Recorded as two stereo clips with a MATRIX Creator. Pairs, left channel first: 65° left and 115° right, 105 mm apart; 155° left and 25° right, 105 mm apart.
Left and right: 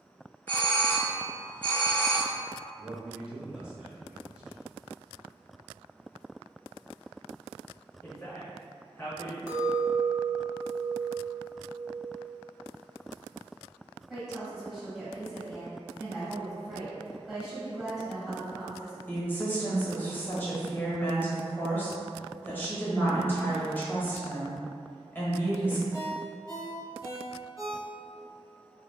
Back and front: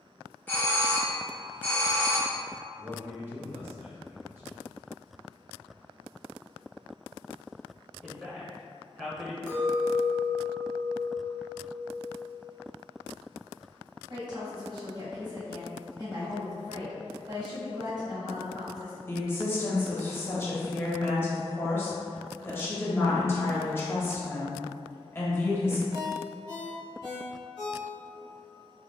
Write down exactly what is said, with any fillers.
What were you doing last night? In fact, how could it be? Fate tells us we shall get peace at the end, and I hope with Fate, but I should be glad to know how the process. The existence of such a fear meant, of course, that she did not entirely trust him, and viewed his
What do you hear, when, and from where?
0.5 s a doorbell: 110° left, 1.4 m
2.7 s a man speaking: 45° right, 0.9 m
8.0 s a man speaking: 75° left, 1.1 m
9.5 s a clink: 175° right, 1.0 m
14.1 s a woman speaking: 25° right, 1.8 m
19.1 s a woman speaking: 115° left, 1.0 m
25.9 s a ringtone: 10° left, 1.5 m